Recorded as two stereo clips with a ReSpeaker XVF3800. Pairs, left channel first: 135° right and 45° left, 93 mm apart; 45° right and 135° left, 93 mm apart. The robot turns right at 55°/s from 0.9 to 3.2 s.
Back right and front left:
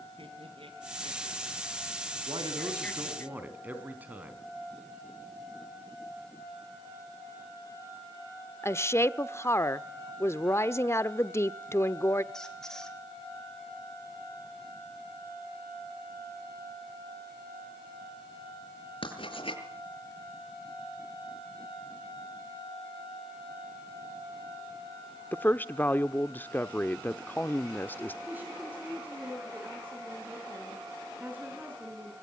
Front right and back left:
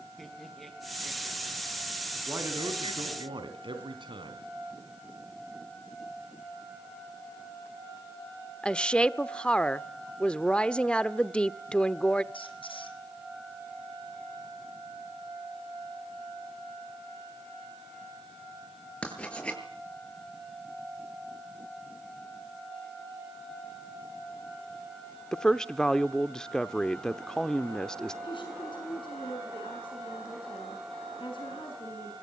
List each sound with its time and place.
0.2 s laughter: 40° left, 7.5 m; by 3.3 s 170° left, 7.5 m
2.3 s a man speaking: 65° left, 4 m; by 4.5 s 115° left, 4 m
8.6 s a woman speaking: 115° right, 0.8 m
12.3 s a squeak: 50° right, 3 m
19.0 s writing: 120° right, 5.5 m
25.3 s a woman speaking: 115° right, 0.7 m
28.2 s a woman speaking: 25° right, 6 m